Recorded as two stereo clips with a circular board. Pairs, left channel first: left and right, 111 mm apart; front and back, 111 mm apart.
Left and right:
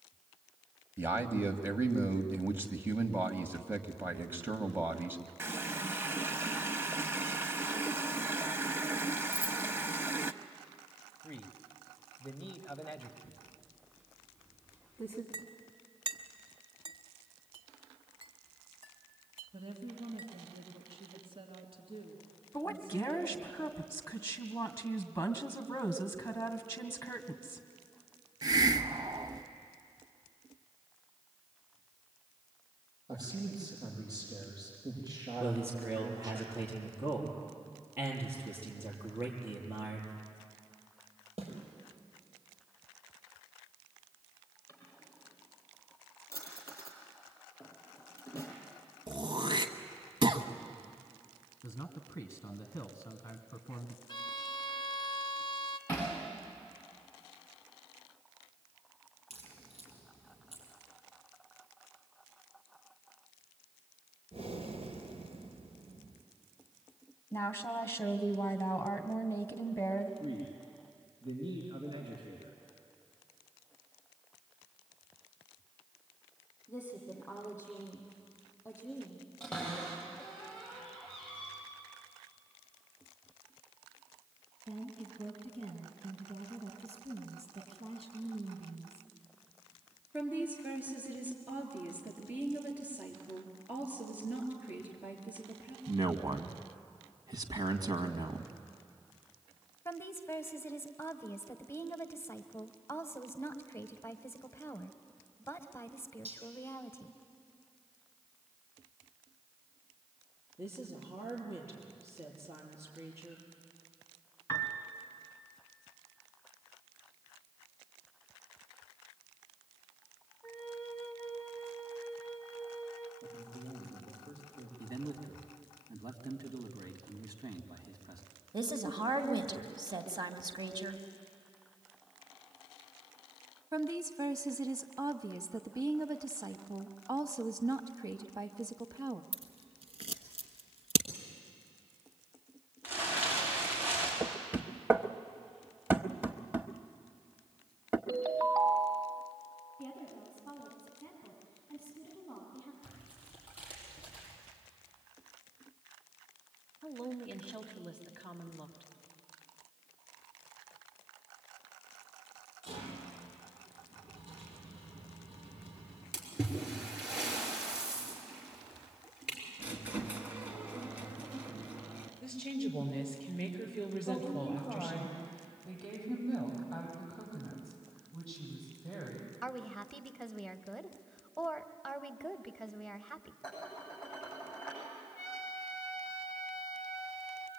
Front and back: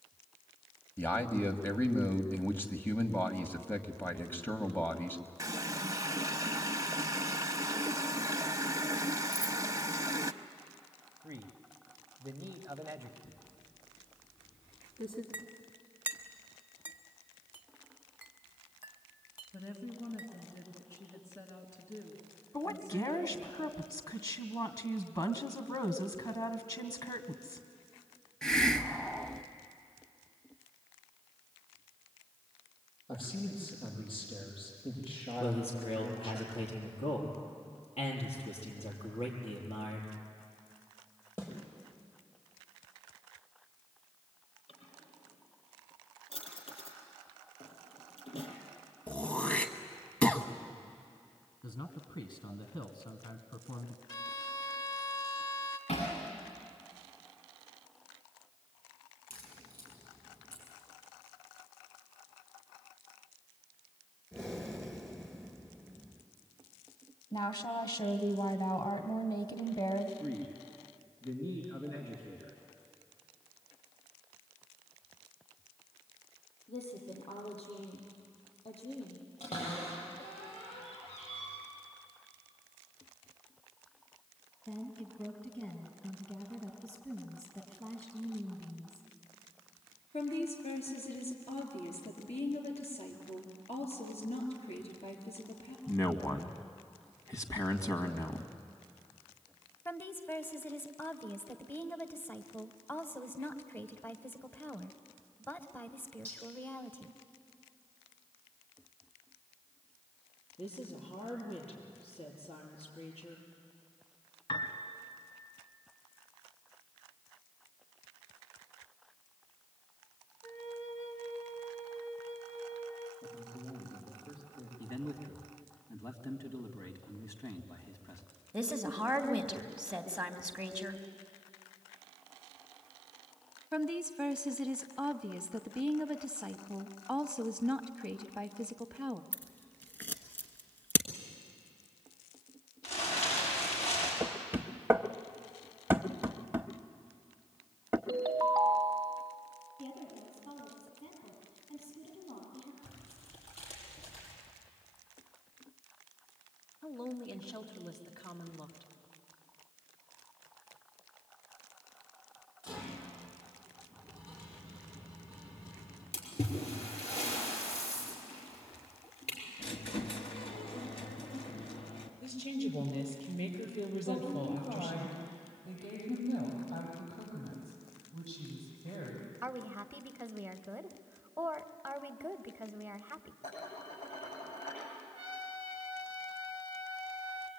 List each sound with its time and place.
1.0 s a man speaking: 45° right, 1.4 m
5.4 s a running tap: 145° right, 0.7 m
9.3 s a bicycle bell: 50° right, 2.5 m
11.2 s a man speaking: 160° left, 1.2 m
13.2 s typing on a keyboard: 20° right, 3 m
15.3 s a clink: 110° right, 1.0 m
19.5 s a woman speaking: 60° right, 3 m
22.5 s a woman speaking: 35° left, 2 m
28.4 s a hiss: 80° right, 1.1 m
33.1 s a man speaking: 40° right, 9 m
35.4 s a man speaking: 20° right, 5.5 m
41.4 s a snare drum: 70° right, 5.5 m
44.7 s a drawer: 25° left, 4.5 m
49.1 s throat clearing: 75° right, 1.3 m
51.6 s a man speaking: 35° left, 2 m
54.1 s a violin: 45° left, 1.2 m
55.9 s hammering: 15° left, 8.5 m
59.3 s a crack: 75° right, 7 m
64.3 s breathing: 90° right, 2 m
67.3 s a woman speaking: 30° left, 1.8 m
70.2 s a man speaking: 55° right, 3 m
76.7 s a woman speaking: 25° left, 9.5 m
79.4 s a cupboard door: 5° left, 8.5 m
84.7 s a woman speaking: 75° right, 5 m
90.1 s a woman speaking: 15° right, 4.5 m
95.9 s a man speaking: 50° right, 1.9 m
99.8 s a woman speaking: 50° left, 1.1 m
106.2 s cutlery clinking: 75° right, 5 m
110.6 s a woman speaking: 25° right, 5.5 m
114.5 s a piano: 25° left, 2.5 m
120.4 s a flute: 25° left, 1.9 m
123.2 s a man speaking: 50° right, 8 m
124.8 s a man speaking: 50° right, 2 m
128.5 s a woman speaking: 105° right, 1.8 m
133.7 s a woman speaking: 105° right, 1.1 m
139.3 s scissors: 70° right, 1.3 m
142.8 s crumpling: 20° right, 9.5 m
144.2 s knocking: 140° right, 0.9 m
148.1 s a ringtone: 135° right, 1.3 m
149.8 s a woman speaking: 15° left, 7 m
152.8 s tearing paper: 10° right, 7.5 m
156.8 s a woman speaking: 15° right, 1.7 m
162.6 s a rattle: 60° right, 8 m
166.1 s a splash: 5° right, 5 m
169.6 s a squeak: 15° right, 1.8 m
172.2 s a woman speaking: 5° left, 5 m
174.1 s a woman speaking: 10° left, 9 m
179.4 s a woman speaking: 165° left, 0.9 m
183.4 s dishes clattering: 10° left, 9.5 m
185.1 s a trumpet: 35° left, 1.8 m